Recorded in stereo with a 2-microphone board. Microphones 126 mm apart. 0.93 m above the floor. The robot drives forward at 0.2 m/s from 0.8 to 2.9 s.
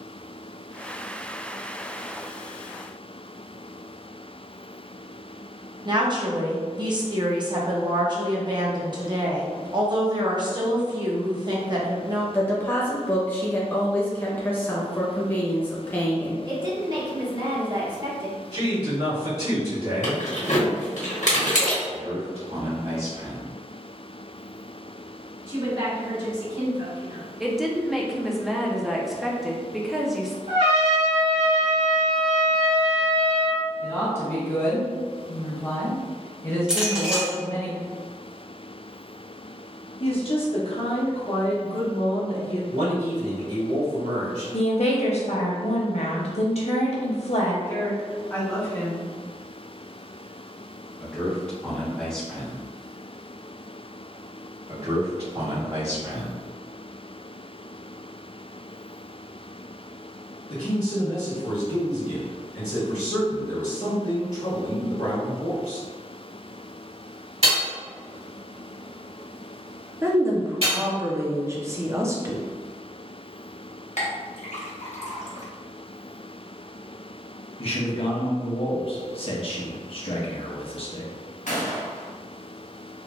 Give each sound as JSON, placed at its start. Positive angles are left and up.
{"t": 5.8, "sound": "a woman speaking", "side_deg": -35, "distance_m": 0.7}
{"t": 12.3, "sound": "a woman speaking", "side_deg": 15, "distance_m": 0.6}
{"t": 16.5, "sound": "a woman speaking", "side_deg": -35, "distance_m": 0.8}
{"t": 18.5, "sound": "a man speaking", "side_deg": -55, "distance_m": 1.8}
{"t": 20.0, "sound": "keys jangling", "side_deg": 70, "distance_m": 1.0}
{"t": 21.9, "sound": "a man speaking", "side_deg": -60, "distance_m": 1.6}
{"t": 25.5, "sound": "a woman speaking", "side_deg": -35, "distance_m": 1.9}
{"t": 27.4, "sound": "a woman speaking", "side_deg": -5, "distance_m": 0.5}
{"t": 30.5, "sound": "a trumpet", "side_deg": -60, "distance_m": 1.8}
{"t": 33.8, "sound": "a woman speaking", "side_deg": 20, "distance_m": 0.7}
{"t": 36.7, "sound": "a clink", "side_deg": -10, "distance_m": 1.1}
{"t": 40.0, "sound": "a woman speaking", "side_deg": 50, "distance_m": 0.8}
{"t": 42.7, "sound": "a man speaking", "side_deg": -70, "distance_m": 1.7}
{"t": 44.5, "sound": "a woman speaking", "side_deg": 55, "distance_m": 0.7}
{"t": 47.7, "sound": "a woman speaking", "side_deg": 20, "distance_m": 0.9}
{"t": 51.0, "sound": "a man speaking", "side_deg": 5, "distance_m": 0.9}
{"t": 54.7, "sound": "a man speaking", "side_deg": -60, "distance_m": 1.6}
{"t": 60.5, "sound": "a man speaking", "side_deg": 65, "distance_m": 0.9}
{"t": 67.4, "sound": "hammering", "side_deg": -55, "distance_m": 1.8}
{"t": 70.0, "sound": "a woman speaking", "side_deg": -25, "distance_m": 0.5}
{"t": 74.0, "sound": "a clink", "side_deg": 65, "distance_m": 0.7}
{"t": 77.6, "sound": "a man speaking", "side_deg": 50, "distance_m": 0.7}
{"t": 81.5, "sound": "a gunshot", "side_deg": 80, "distance_m": 0.7}